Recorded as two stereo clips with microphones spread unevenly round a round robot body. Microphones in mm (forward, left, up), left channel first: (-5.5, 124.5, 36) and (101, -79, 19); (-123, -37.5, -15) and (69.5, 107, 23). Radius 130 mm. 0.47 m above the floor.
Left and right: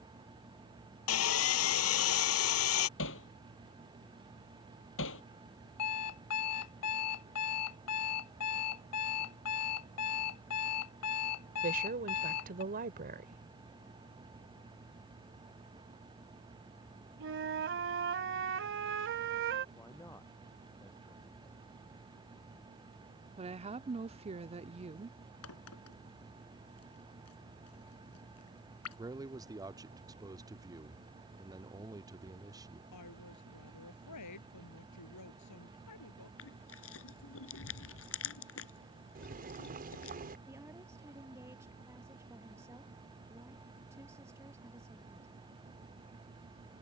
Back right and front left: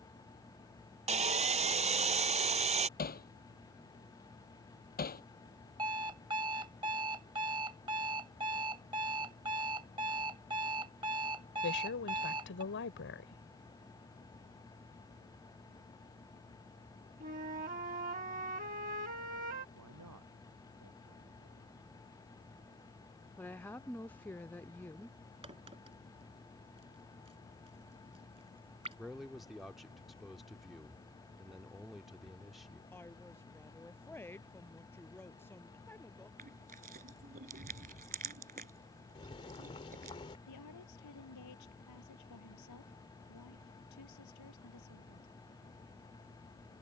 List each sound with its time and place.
1.1 s sawing: 100° left
3.0 s hammering: 165° left
5.8 s an alarm clock: 110° left
11.6 s a woman speaking: 110° right
17.2 s a flute: 25° right
19.8 s a man speaking: 40° left
23.4 s a woman speaking: 80° right
25.4 s a crack: 105° left
29.0 s a man speaking: 80° right
32.9 s a woman speaking: 135° left
36.4 s crushing: 90° left
39.1 s boiling: 90° right
40.5 s a woman speaking: 145° right